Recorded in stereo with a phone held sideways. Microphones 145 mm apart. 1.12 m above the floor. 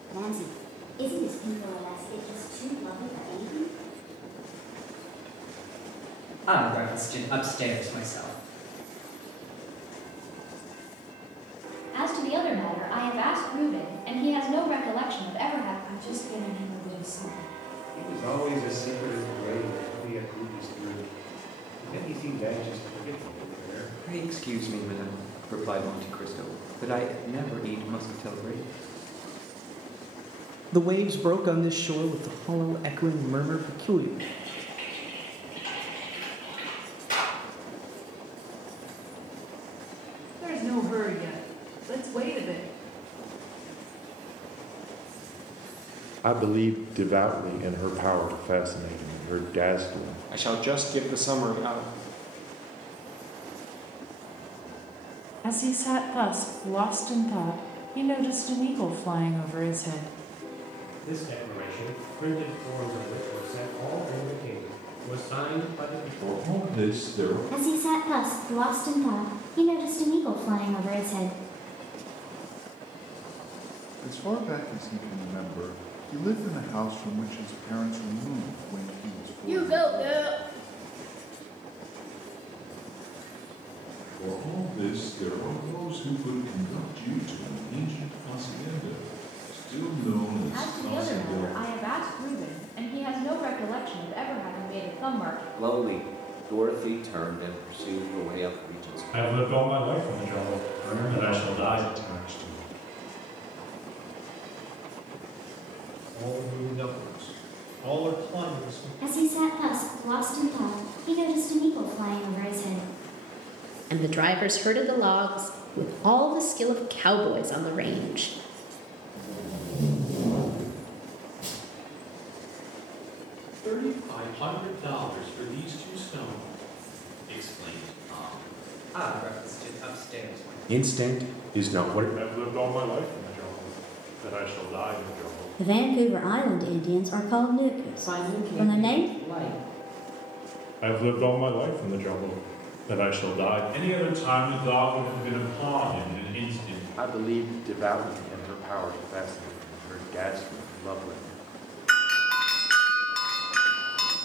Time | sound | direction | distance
0.1 | a woman speaking | 20° right (ahead or behind) | 0.9 m
6.5 | a man speaking | 60° left (ahead or behind) | 2 m
11.9 | a woman speaking | 55° left (ahead or behind) | 2.0 m
15.8 | a woman speaking | 80° left | 3.5 m
17.9 | a man speaking | 75° left (ahead or behind) | 1.7 m
24.1 | a man speaking | 10° left (ahead or behind) | 1.1 m
30.7 | a man speaking | 30° right (ahead or behind) | 0.6 m
34.2 | typing on a keyboard | 80° left | 3.5 m
40.4 | a woman speaking | 15° right (ahead or behind) | 1.1 m
46.2 | a man speaking | 70° right (ahead or behind) | 0.5 m
50.3 | a man speaking | 35° right (ahead or behind) | 0.8 m
55.4 | a woman speaking | 15° left (ahead or behind) | 0.7 m
61.1 | a man speaking | 60° left (ahead or behind) | 1.1 m
66.2 | a man speaking | 65° right (ahead or behind) | 1.3 m
67.5 | a woman speaking | 10° left (ahead or behind) | 0.8 m
74.0 | a man speaking | 20° left (ahead or behind) | 0.9 m
79.5 | a child speaking | 10° right (ahead or behind) | 1.2 m
84.2 | a man speaking | 50° left (ahead or behind) | 3 m
90.5 | a woman speaking | 20° left (ahead or behind) | 0.8 m
95.6 | a man speaking | 25° right (ahead or behind) | 0.9 m
99.1 | a man speaking | 75° right (ahead or behind) | 2.5 m
100.8 | a man speaking | 65° left (ahead or behind) | 2 m
106.1 | a man speaking | 65° right (ahead or behind) | 2.0 m
109.0 | a woman speaking | 80° right | 2 m
113.9 | a woman speaking | 75° right (ahead or behind) | 0.6 m
119.2 | tape being pulled | 60° left (ahead or behind) | 1.6 m
123.6 | a man speaking | 60° left (ahead or behind) | 3 m
128.9 | a man speaking | 5° right (ahead or behind) | 1.4 m
130.7 | a man speaking | 35° right (ahead or behind) | 0.7 m
132.2 | a man speaking | 10° right (ahead or behind) | 1.0 m
135.6 | a woman speaking | 35° left (ahead or behind) | 0.8 m
138.1 | a woman speaking | 25° left (ahead or behind) | 1.3 m
140.8 | a man speaking | 70° left (ahead or behind) | 0.8 m
143.7 | a man speaking | 80° left | 3.5 m
147.0 | a man speaking | centre (ahead or behind) | 1.0 m
151.9 | a doorbell | 5° left (ahead or behind) | 0.6 m